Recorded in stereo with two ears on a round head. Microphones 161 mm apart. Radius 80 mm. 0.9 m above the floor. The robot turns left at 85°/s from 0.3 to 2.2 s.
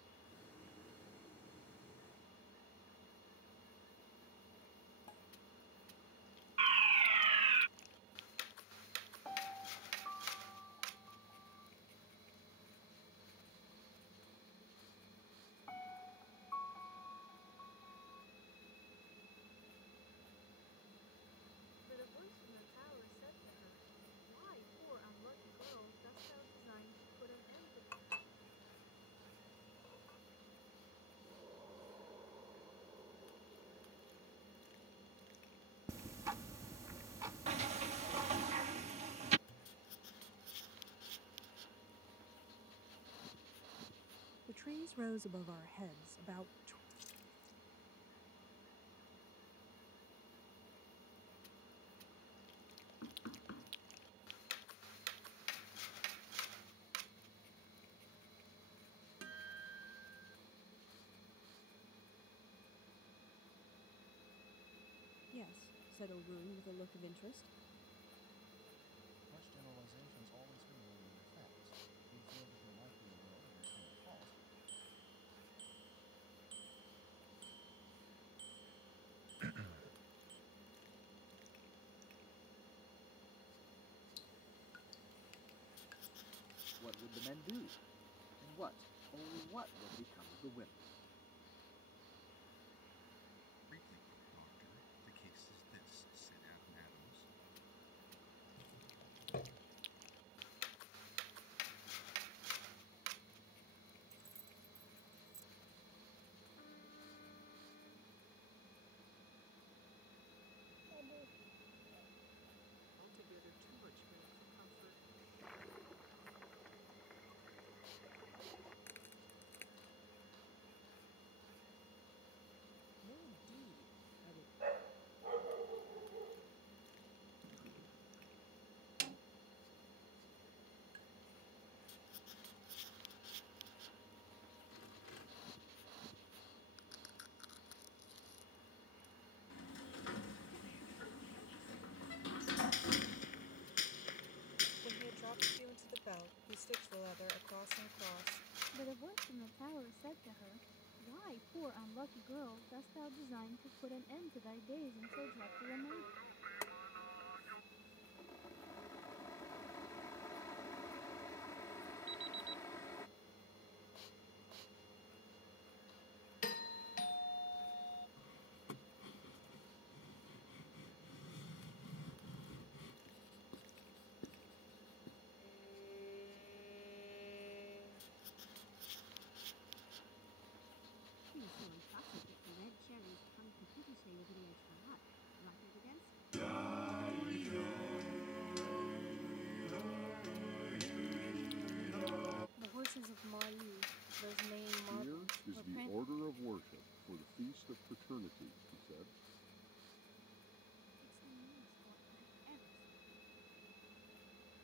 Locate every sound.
5.1 s a pop: 25° left (ahead or behind)
6.6 s a fire alarm: 30° right (ahead or behind)
9.2 s a piano: 5° left (ahead or behind)
15.7 s a piano: 10° left (ahead or behind)
21.8 s a woman speaking: 75° left (ahead or behind)
27.9 s dishes clattering: 15° left (ahead or behind)
31.2 s an explosion: 20° right (ahead or behind)
35.9 s ticking: 15° right (ahead or behind)
37.5 s a sliding door: 35° right (ahead or behind)
39.5 s a pop: 75° left (ahead or behind)
44.5 s a woman speaking: 10° right (ahead or behind)
46.9 s a splash: 45° left (ahead or behind)
53.0 s knocking: 75° left (ahead or behind)
59.2 s a guitar: 70° right (ahead or behind)
65.3 s a woman speaking: 25° left (ahead or behind)
69.3 s a man speaking: 25° right (ahead or behind)
73.6 s a bicycle bell: 25° right (ahead or behind)
79.4 s throat clearing: 55° right (ahead or behind)
84.2 s dripping: 90° left
86.8 s a man speaking: 10° left (ahead or behind)
93.7 s a man speaking: 70° left (ahead or behind)
98.6 s a doorbell: 50° left (ahead or behind)
104.1 s keys jangling: 20° right (ahead or behind)
106.6 s a trumpet: 40° left (ahead or behind)
110.7 s a child speaking: 35° right (ahead or behind)
113.0 s a woman speaking: 70° right (ahead or behind)
115.2 s a toilet flushing: centre (ahead or behind)
118.9 s a crack: 10° left (ahead or behind)
123.0 s a woman speaking: 25° left (ahead or behind)
124.6 s a dog barking: 45° right (ahead or behind)
127.4 s a drawer: 80° right
129.0 s a snare drum: 50° right (ahead or behind)
130.9 s tapping: 30° right (ahead or behind)
134.7 s a rattle: 80° left
136.8 s a crack: 65° left (ahead or behind)
139.5 s a sliding door: 70° left (ahead or behind)
142.7 s a gunshot: 45° left (ahead or behind)
144.8 s a woman speaking: 35° left (ahead or behind)
148.7 s a woman speaking: 15° left (ahead or behind)
155.0 s singing: 65° right (ahead or behind)
156.6 s boiling: 15° left (ahead or behind)
162.1 s an alarm clock: 35° right (ahead or behind)
166.4 s a doorbell: 45° left (ahead or behind)
168.2 s cutlery clinking: 70° left (ahead or behind)
173.1 s writing: 85° left
175.4 s a violin: 35° left (ahead or behind)
181.3 s a woman speaking: 40° left (ahead or behind)
186.3 s singing: 5° right (ahead or behind)
192.6 s a woman speaking: 25° right (ahead or behind)
194.9 s a man speaking: 25° right (ahead or behind)
201.0 s a woman speaking: 55° right (ahead or behind)